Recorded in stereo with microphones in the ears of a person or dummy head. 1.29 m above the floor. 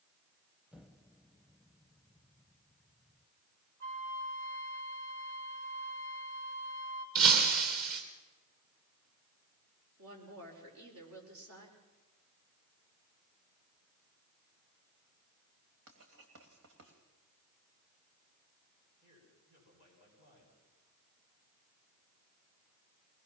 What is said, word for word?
One more for either will decide. Here, you have a light like mine.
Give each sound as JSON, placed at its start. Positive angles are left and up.
{"t": 0.7, "sound": "an explosion", "side_deg": -5, "distance_m": 0.8}
{"t": 3.8, "sound": "a flute", "side_deg": 10, "distance_m": 1.9}
{"t": 7.2, "sound": "breaking glass", "side_deg": -50, "distance_m": 3.5}
{"t": 10.0, "sound": "a woman speaking", "side_deg": -80, "distance_m": 5.0}
{"t": 15.9, "sound": "writing", "side_deg": -70, "distance_m": 3.0}
{"t": 19.0, "sound": "a man speaking", "side_deg": -45, "distance_m": 9.0}